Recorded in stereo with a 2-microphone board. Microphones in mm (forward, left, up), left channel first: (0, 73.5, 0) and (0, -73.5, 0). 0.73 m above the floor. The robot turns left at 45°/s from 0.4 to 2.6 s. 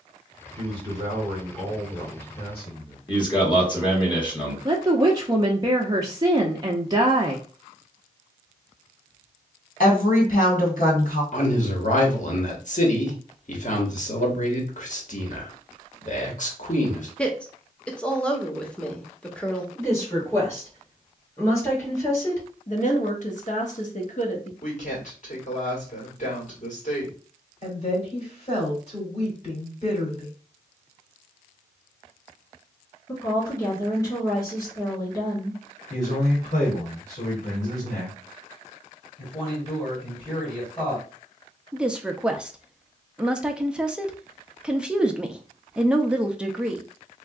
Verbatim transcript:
He's devouring all that was passing there. He's got lots of ammunition on. Let the witch woman bear her sin and die. Every pound of gun cotton. On his arrival in that city, he found the celebrated Christina, the ex-queen. It's, it's all over with me, but Colonel... This request. Must I confess it? The men worked as fast as they could at the... We can't take Alaska down to the state. And then he fell to weeping bitterly. Cook all together until rice is thoroughly done. He is only a playboy, so he brings his neck. If one endure impurity of thought. This request, must I confess it, confused me in no little degree.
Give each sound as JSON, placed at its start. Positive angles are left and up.
{"t": 0.6, "sound": "a man speaking", "azimuth_deg": -135, "distance_m": 2.5}
{"t": 3.1, "sound": "a man speaking", "side_deg": 30, "distance_m": 1.8}
{"t": 4.7, "sound": "a woman speaking", "side_deg": -30, "distance_m": 0.6}
{"t": 9.8, "sound": "a woman speaking", "side_deg": 65, "distance_m": 2.0}
{"t": 11.3, "sound": "a man speaking", "side_deg": 60, "distance_m": 1.2}
{"t": 17.2, "sound": "a woman speaking", "side_deg": 5, "distance_m": 0.9}
{"t": 19.8, "sound": "a woman speaking", "side_deg": 20, "distance_m": 2.5}
{"t": 22.7, "sound": "a woman speaking", "side_deg": 55, "distance_m": 1.1}
{"t": 24.6, "sound": "a woman speaking", "side_deg": 60, "distance_m": 2.0}
{"t": 27.6, "sound": "a woman speaking", "side_deg": 45, "distance_m": 2.5}
{"t": 33.1, "sound": "a woman speaking", "side_deg": 25, "distance_m": 2.0}
{"t": 35.9, "sound": "a man speaking", "side_deg": 70, "distance_m": 1.8}
{"t": 39.2, "sound": "a man speaking", "side_deg": 35, "distance_m": 2.5}
{"t": 41.7, "sound": "a woman speaking", "side_deg": -5, "distance_m": 0.5}